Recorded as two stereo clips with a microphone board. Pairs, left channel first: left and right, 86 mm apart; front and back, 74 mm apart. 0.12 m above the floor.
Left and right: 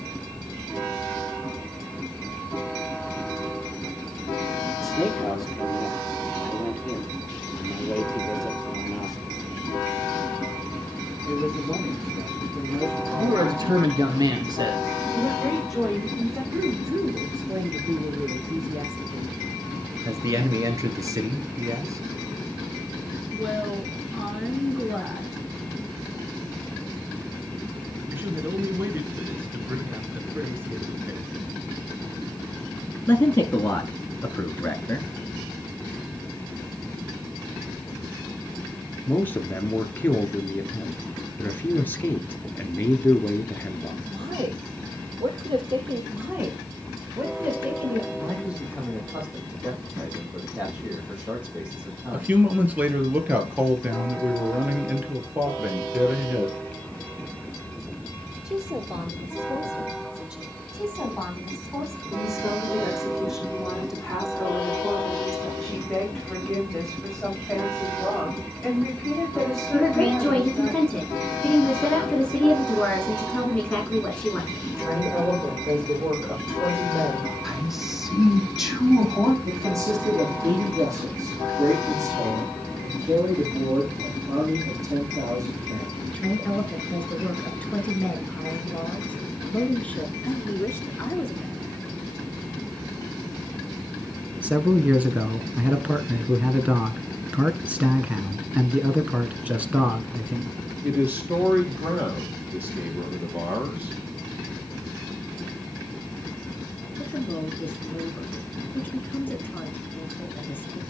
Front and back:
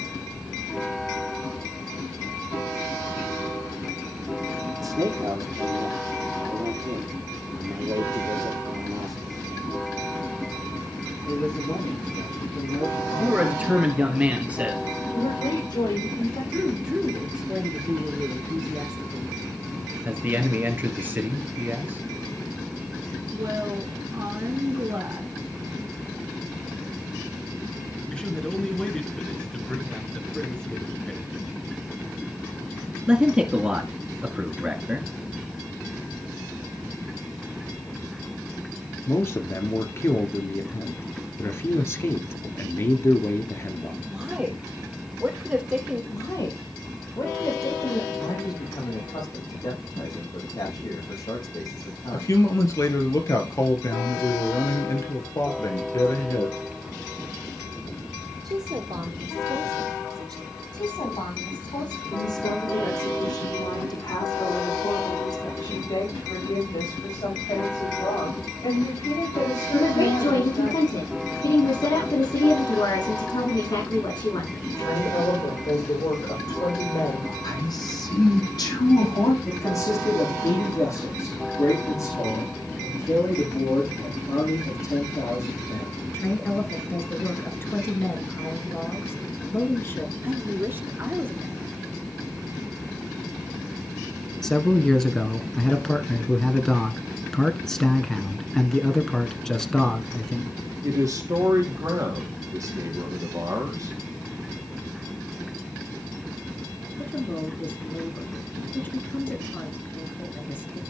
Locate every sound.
4.8 s a man speaking: 175° left, 2.5 m
11.2 s a man speaking: 5° left, 8 m
13.2 s a man speaking: 115° right, 2 m
15.1 s a woman speaking: 5° right, 7 m
16.5 s a woman speaking: 105° right, 1.5 m
20.1 s a man speaking: 125° right, 2.0 m
23.3 s a woman speaking: straight behind, 2 m
28.1 s a man speaking: 65° right, 1.9 m
33.1 s a man speaking: 120° left, 1.3 m
39.1 s a man speaking: 30° left, 1.7 m
44.1 s a woman speaking: 105° right, 4 m
46.1 s a woman speaking: 25° right, 3.5 m
48.1 s a man speaking: 15° right, 5 m
52.1 s a man speaking: 25° right, 2 m
58.4 s a woman speaking: 165° right, 2.5 m
60.7 s a woman speaking: 5° left, 7.5 m
62.1 s a woman speaking: 10° right, 7 m
65.6 s a woman speaking: 5° left, 7.5 m
69.7 s a woman speaking: 10° left, 7 m
74.7 s a woman speaking: 20° right, 8 m
77.4 s a man speaking: 5° right, 5 m
79.5 s a man speaking: 40° right, 4.5 m
86.1 s a woman speaking: 25° left, 1.3 m
90.2 s a woman speaking: 135° left, 1.5 m
94.4 s a man speaking: 65° right, 1.2 m
100.8 s a man speaking: 155° right, 2.5 m
107.0 s a woman speaking: 40° left, 1.6 m